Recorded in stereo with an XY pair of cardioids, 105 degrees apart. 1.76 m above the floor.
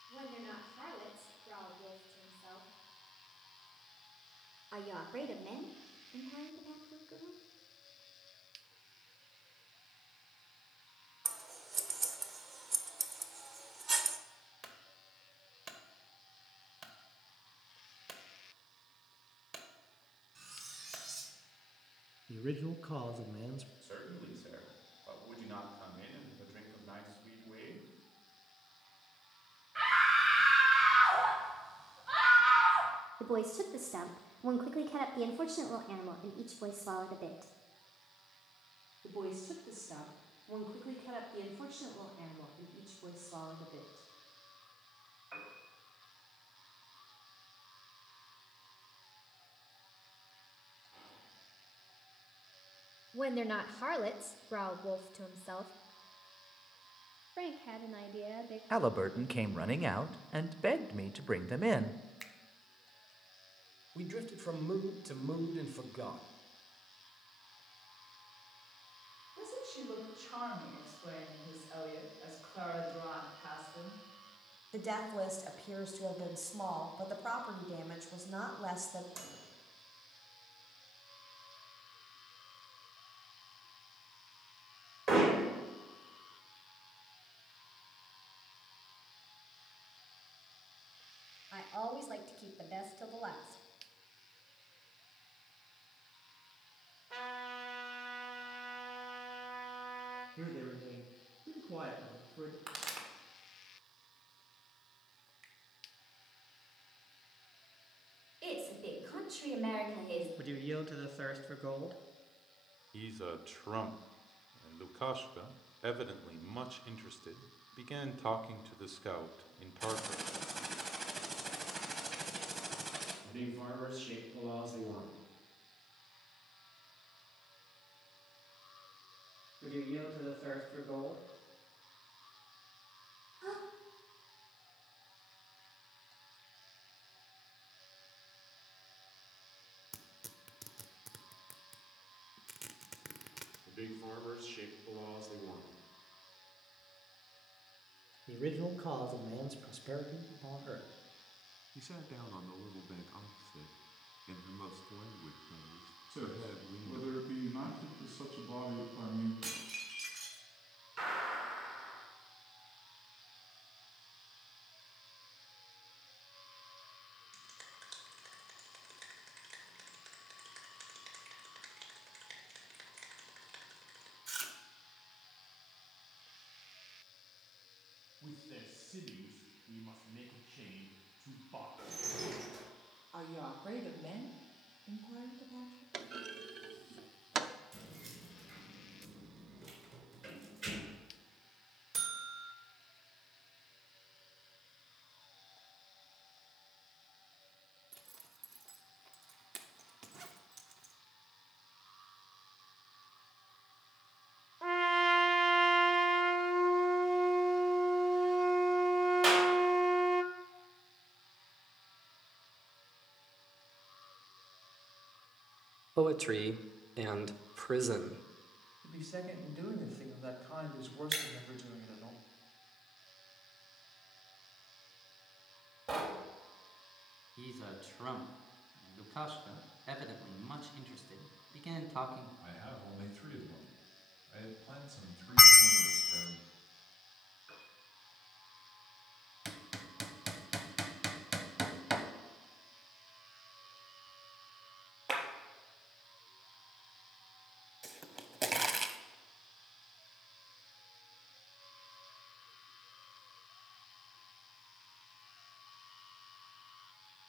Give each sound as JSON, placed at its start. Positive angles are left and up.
{"t": 0.1, "sound": "a woman speaking", "azimuth_deg": -45, "distance_m": 5.0}
{"t": 4.7, "sound": "a woman speaking", "azimuth_deg": -40, "distance_m": 0.9}
{"t": 11.2, "sound": "scissors", "azimuth_deg": -45, "distance_m": 0.9}
{"t": 14.6, "sound": "a clunk", "azimuth_deg": -50, "distance_m": 1.5}
{"t": 20.4, "sound": "cutlery clinking", "azimuth_deg": -45, "distance_m": 3.0}
{"t": 22.3, "sound": "a man speaking", "azimuth_deg": -20, "distance_m": 1.1}
{"t": 23.8, "sound": "a man speaking", "azimuth_deg": -65, "distance_m": 3.5}
{"t": 29.8, "sound": "a scream", "azimuth_deg": -30, "distance_m": 1.0}
{"t": 33.2, "sound": "a woman speaking", "azimuth_deg": -50, "distance_m": 0.7}
{"t": 39.0, "sound": "a woman speaking", "azimuth_deg": -70, "distance_m": 1.3}
{"t": 45.3, "sound": "a piano", "azimuth_deg": -55, "distance_m": 4.0}
{"t": 50.9, "sound": "whispering", "azimuth_deg": -50, "distance_m": 4.5}
{"t": 53.1, "sound": "a woman speaking", "azimuth_deg": -10, "distance_m": 0.5}
{"t": 57.4, "sound": "a woman speaking", "azimuth_deg": -55, "distance_m": 0.5}
{"t": 58.7, "sound": "a man speaking", "azimuth_deg": -15, "distance_m": 0.6}
{"t": 62.2, "sound": "a finger snap", "azimuth_deg": -20, "distance_m": 1.0}
{"t": 64.0, "sound": "a man speaking", "azimuth_deg": -45, "distance_m": 1.2}
{"t": 69.4, "sound": "a woman speaking", "azimuth_deg": -65, "distance_m": 4.0}
{"t": 74.7, "sound": "a woman speaking", "azimuth_deg": -35, "distance_m": 1.2}
{"t": 79.1, "sound": "a microwave", "azimuth_deg": -55, "distance_m": 2.0}
{"t": 85.1, "sound": "hammering", "azimuth_deg": -65, "distance_m": 4.0}
{"t": 91.5, "sound": "a woman speaking", "azimuth_deg": -45, "distance_m": 1.7}
{"t": 97.1, "sound": "a trumpet", "azimuth_deg": -55, "distance_m": 1.6}
{"t": 100.4, "sound": "a man speaking", "azimuth_deg": -40, "distance_m": 2.5}
{"t": 102.7, "sound": "a pop", "azimuth_deg": -70, "distance_m": 2.0}
{"t": 105.4, "sound": "a finger snap", "azimuth_deg": -55, "distance_m": 2.0}
{"t": 108.4, "sound": "a woman speaking", "azimuth_deg": -65, "distance_m": 3.5}
{"t": 110.4, "sound": "a man speaking", "azimuth_deg": -30, "distance_m": 1.6}
{"t": 112.9, "sound": "a man speaking", "azimuth_deg": -45, "distance_m": 0.8}
{"t": 119.8, "sound": "typing on a keyboard", "azimuth_deg": -40, "distance_m": 1.7}
{"t": 123.2, "sound": "a man speaking", "azimuth_deg": -50, "distance_m": 4.5}
{"t": 129.6, "sound": "a man speaking", "azimuth_deg": -45, "distance_m": 5.0}
{"t": 133.4, "sound": "a gasp", "azimuth_deg": -65, "distance_m": 3.0}
{"t": 139.9, "sound": "tearing paper", "azimuth_deg": -30, "distance_m": 0.7}
{"t": 143.7, "sound": "a man speaking", "azimuth_deg": -70, "distance_m": 1.9}
{"t": 148.3, "sound": "a man speaking", "azimuth_deg": -60, "distance_m": 1.4}
{"t": 151.8, "sound": "a man speaking", "azimuth_deg": -30, "distance_m": 1.3}
{"t": 156.1, "sound": "a man speaking", "azimuth_deg": -40, "distance_m": 2.0}
{"t": 159.4, "sound": "dishes clattering", "azimuth_deg": -60, "distance_m": 3.5}
{"t": 161.0, "sound": "a gunshot", "azimuth_deg": -65, "distance_m": 3.0}
{"t": 167.3, "sound": "a finger snap", "azimuth_deg": -60, "distance_m": 2.5}
{"t": 174.3, "sound": "chewing", "azimuth_deg": -50, "distance_m": 1.3}
{"t": 178.2, "sound": "a man speaking", "azimuth_deg": -45, "distance_m": 2.0}
{"t": 181.8, "sound": "dishes clattering", "azimuth_deg": -45, "distance_m": 4.0}
{"t": 183.1, "sound": "a woman speaking", "azimuth_deg": -35, "distance_m": 3.5}
{"t": 185.9, "sound": "a clunk", "azimuth_deg": -60, "distance_m": 0.6}
{"t": 187.7, "sound": "keys jangling", "azimuth_deg": -45, "distance_m": 4.0}
{"t": 191.9, "sound": "a buzzer", "azimuth_deg": -60, "distance_m": 2.5}
{"t": 197.9, "sound": "a zipper", "azimuth_deg": -65, "distance_m": 1.0}
{"t": 204.6, "sound": "a trumpet", "azimuth_deg": -30, "distance_m": 0.8}
{"t": 209.2, "sound": "a clap", "azimuth_deg": -60, "distance_m": 3.5}
{"t": 216.0, "sound": "a man speaking", "azimuth_deg": -50, "distance_m": 0.8}
{"t": 218.8, "sound": "a woman speaking", "azimuth_deg": -55, "distance_m": 2.5}
{"t": 221.1, "sound": "breaking glass", "azimuth_deg": -45, "distance_m": 4.5}
{"t": 225.9, "sound": "knocking", "azimuth_deg": -55, "distance_m": 2.5}
{"t": 227.4, "sound": "a man speaking", "azimuth_deg": -40, "distance_m": 2.0}
{"t": 232.4, "sound": "a man speaking", "azimuth_deg": -60, "distance_m": 5.0}
{"t": 235.4, "sound": "a bell", "azimuth_deg": 30, "distance_m": 0.5}
{"t": 237.5, "sound": "a piano", "azimuth_deg": -50, "distance_m": 5.0}
{"t": 239.4, "sound": "hammering", "azimuth_deg": -30, "distance_m": 1.1}
{"t": 245.1, "sound": "a clap", "azimuth_deg": -40, "distance_m": 3.0}
{"t": 247.8, "sound": "a pop", "azimuth_deg": -30, "distance_m": 1.1}